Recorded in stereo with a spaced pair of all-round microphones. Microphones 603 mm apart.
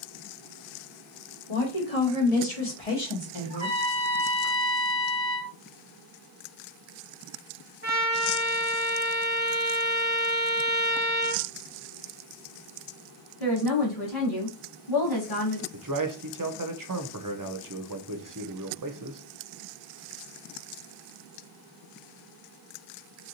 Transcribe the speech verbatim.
Why do you call her Mistress Patience, Edward? There is no one to attend you. Wold has gone with... The driest details had a charm for her now that she was likely to see the real places.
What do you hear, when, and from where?
1.5 s a woman speaking: 60° left (ahead or behind), 1.2 m; by 4.5 s 30° left (ahead or behind), 2 m
3.5 s a trumpet: 50° left (ahead or behind), 1.0 m
7.8 s a trumpet: 15° right (ahead or behind), 1.1 m
13.4 s a woman speaking: 40° left (ahead or behind), 1.4 m
15.7 s a man speaking: 35° right (ahead or behind), 0.5 m